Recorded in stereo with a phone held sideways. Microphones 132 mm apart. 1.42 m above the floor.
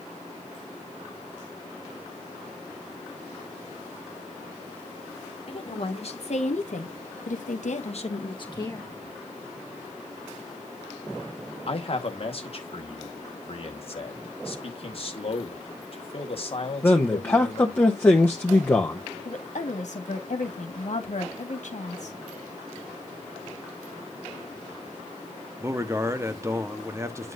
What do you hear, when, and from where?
5.5 s a woman speaking: 45° left (ahead or behind), 2 m; by 8.9 s 25° left (ahead or behind), 1.8 m
11.7 s a man speaking: 45° left (ahead or behind), 1.6 m
16.8 s a man speaking: 15° left (ahead or behind), 1.0 m
19.2 s a woman speaking: 65° left (ahead or behind), 2.0 m
25.6 s a man speaking: 20° right (ahead or behind), 1.1 m